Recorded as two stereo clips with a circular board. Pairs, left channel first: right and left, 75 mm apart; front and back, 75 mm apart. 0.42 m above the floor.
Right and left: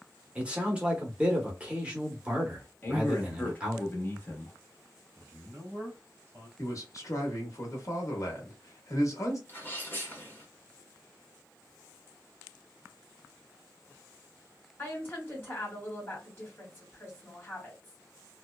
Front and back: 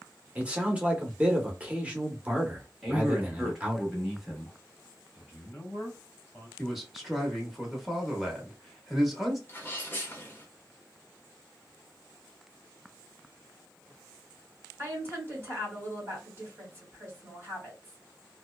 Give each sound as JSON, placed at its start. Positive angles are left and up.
{"t": 0.3, "sound": "a man speaking", "azimuth_deg": 140, "distance_m": 0.8}
{"t": 2.8, "sound": "a man speaking", "azimuth_deg": -95, "distance_m": 1.0}
{"t": 5.2, "sound": "a man speaking", "azimuth_deg": 50, "distance_m": 1.0}
{"t": 6.6, "sound": "a man speaking", "azimuth_deg": -90, "distance_m": 1.1}
{"t": 9.5, "sound": "a sneeze", "azimuth_deg": -45, "distance_m": 1.1}
{"t": 14.8, "sound": "a woman speaking", "azimuth_deg": -135, "distance_m": 1.6}